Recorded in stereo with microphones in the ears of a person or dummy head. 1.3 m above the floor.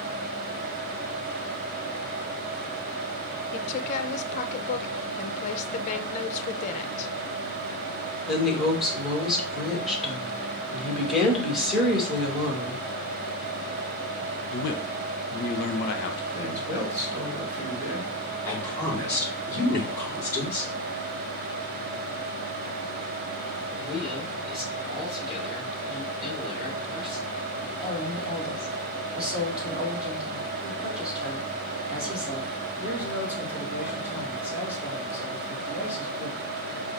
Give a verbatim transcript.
He took out his pocketbook and placed the banknotes within it. Then the oak's lowest branch died, and he began to be seriously alarmed. You will, when you learn what I have to do. As well, it's all right for you there. I promised. You know Constance. Leah is altogether an illiterate person. Ellen, the eldest, was sold to an old gentleman who purchased her, as he said, years ago to the original time, satisfied himself with Mary's good.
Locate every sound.
3.5 s a woman speaking: 45° left (ahead or behind), 0.6 m
8.3 s a woman speaking: centre (ahead or behind), 1.7 m
14.5 s a man speaking: 60° left (ahead or behind), 0.8 m
16.3 s a man speaking: 10° right (ahead or behind), 3 m
18.4 s a woman speaking: 15° left (ahead or behind), 3.5 m
23.8 s a man speaking: centre (ahead or behind), 3 m
27.8 s a woman speaking: centre (ahead or behind), 2 m
32.8 s a man speaking: 5° right (ahead or behind), 1.5 m